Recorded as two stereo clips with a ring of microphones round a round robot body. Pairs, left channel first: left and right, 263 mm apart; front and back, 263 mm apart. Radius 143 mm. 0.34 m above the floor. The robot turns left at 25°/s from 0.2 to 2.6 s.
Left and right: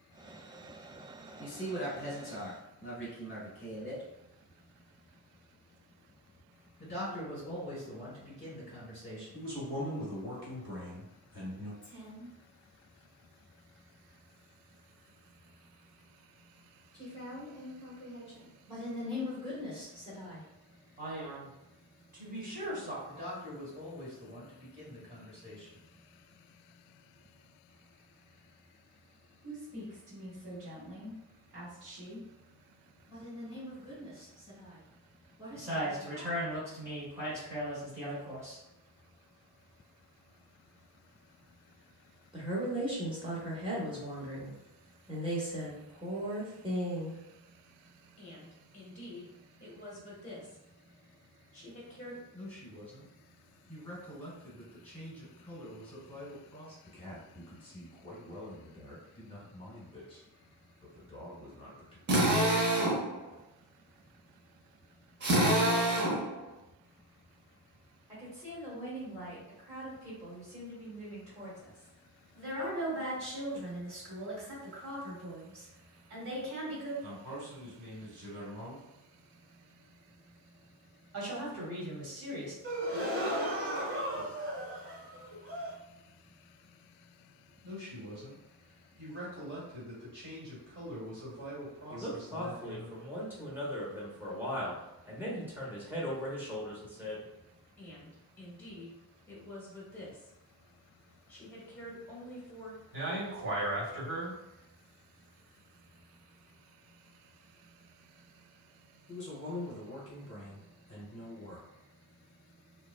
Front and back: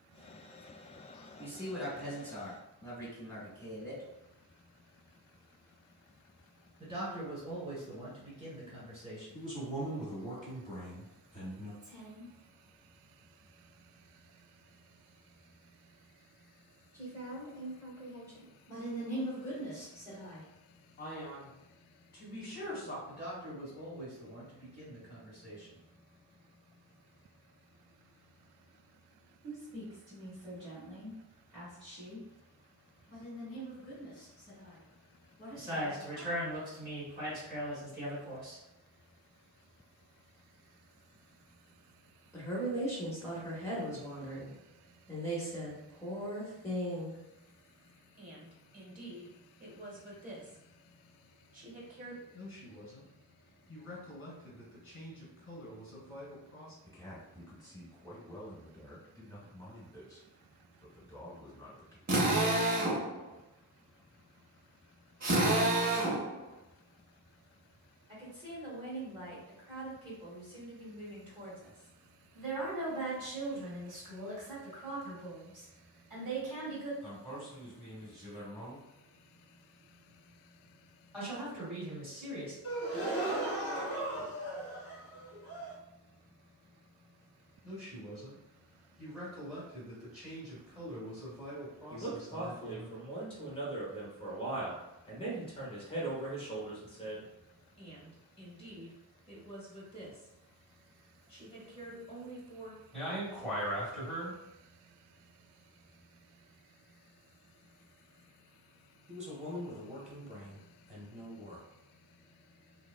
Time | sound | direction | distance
1.4 | a man speaking | 105° left | 1.0 m
6.8 | a man speaking | 130° left | 1.7 m
9.3 | a man speaking | 70° right | 1.7 m
11.8 | a woman speaking | 135° left | 1.0 m
16.9 | a woman speaking | 120° left | 0.9 m
18.7 | a woman speaking | 60° right | 1.2 m
21.0 | a man speaking | 45° right | 1.1 m
23.1 | a man speaking | 130° right | 1.8 m
29.4 | a woman speaking | 85° right | 1.1 m
33.1 | a woman speaking | 25° right | 1.3 m
35.5 | a man speaking | 160° right | 1.6 m
42.3 | a woman speaking | 60° right | 0.8 m
48.2 | a woman speaking | 140° left | 1.0 m
52.3 | a man speaking | 10° left | 1.3 m
56.9 | a man speaking | 55° left | 1.1 m
62.1 | a drill | 130° right | 0.7 m
68.1 | a woman speaking | 145° right | 1.4 m
72.3 | a woman speaking | 125° right | 1.6 m
77.0 | a man speaking | 105° right | 1.8 m
81.1 | a woman speaking | 90° right | 1.7 m
82.6 | a gasp | 45° right | 0.9 m
87.6 | a man speaking | 90° right | 1.8 m
91.9 | a man speaking | 20° right | 0.8 m
97.8 | a woman speaking | 15° left | 0.9 m
102.9 | a man speaking | 85° right | 1.8 m
109.1 | a man speaking | 135° left | 1.1 m